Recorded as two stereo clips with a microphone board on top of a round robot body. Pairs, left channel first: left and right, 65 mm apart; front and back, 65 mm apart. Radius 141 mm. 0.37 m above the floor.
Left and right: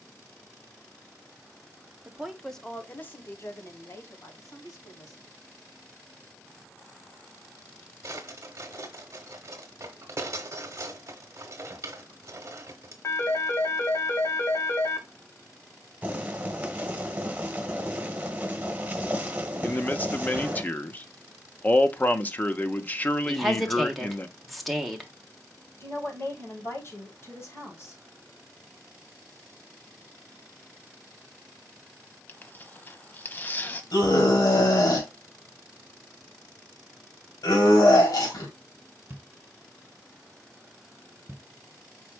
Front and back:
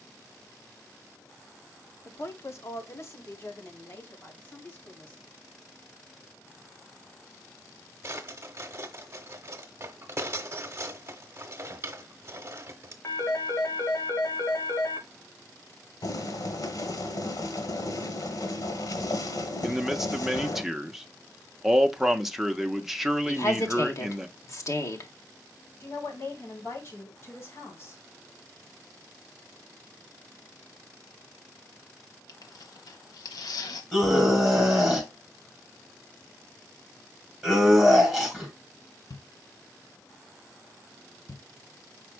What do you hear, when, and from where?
2.0 s a woman speaking: 25° right, 1.1 m; by 5.2 s 60° left, 3 m
8.0 s a drawer: 135° right, 0.9 m
13.0 s a phone ringing: 50° left, 1.6 m
16.0 s boiling: 20° right, 1.6 m
19.6 s a man speaking: 105° left, 0.8 m
23.3 s a woman speaking: straight ahead, 1.5 m
25.8 s a woman speaking: 45° left, 3.5 m
32.3 s tearing paper: 25° left, 0.7 m
33.9 s a scream: 95° left, 3.5 m
39.1 s a thud: 30° right, 0.7 m